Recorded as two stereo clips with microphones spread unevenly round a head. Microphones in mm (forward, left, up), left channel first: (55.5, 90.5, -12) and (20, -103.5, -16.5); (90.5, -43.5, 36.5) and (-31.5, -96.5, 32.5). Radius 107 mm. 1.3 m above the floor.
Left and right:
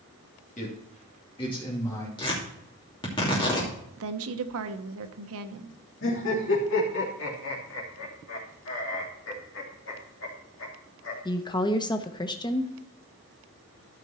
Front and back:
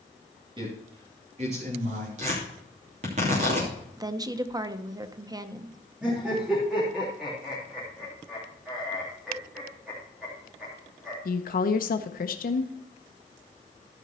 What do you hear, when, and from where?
0.6 s a man speaking: 140° left, 2.5 m; by 2.1 s 160° left, 2.5 m
2.2 s tearing paper: 150° left, 2.5 m
4.0 s a woman speaking: 95° right, 1.1 m
6.0 s laughter: 115° left, 3 m
11.2 s a woman speaking: 10° left, 0.9 m